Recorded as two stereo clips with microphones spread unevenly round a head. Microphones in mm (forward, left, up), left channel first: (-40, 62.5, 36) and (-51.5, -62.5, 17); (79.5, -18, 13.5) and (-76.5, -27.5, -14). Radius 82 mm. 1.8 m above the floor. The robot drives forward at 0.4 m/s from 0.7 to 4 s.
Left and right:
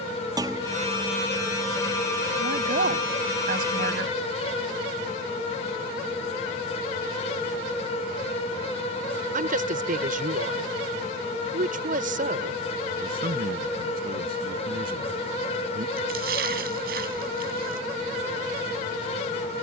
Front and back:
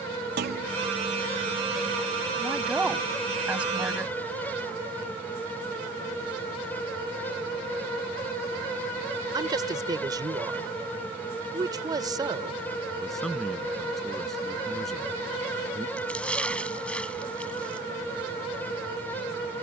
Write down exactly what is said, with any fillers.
Why go? Asked Margaret. I'm just as big as you are. Which was so. Well, someday you'll come forth with news of it.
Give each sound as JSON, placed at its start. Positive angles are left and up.
{"t": 0.4, "sound": "a clunk", "azimuth_deg": -155}
{"t": 2.4, "sound": "a woman speaking", "azimuth_deg": -90}
{"t": 9.3, "sound": "a woman speaking", "azimuth_deg": -110}
{"t": 13.0, "sound": "a man speaking", "azimuth_deg": -85}
{"t": 16.0, "sound": "a splash", "azimuth_deg": -75}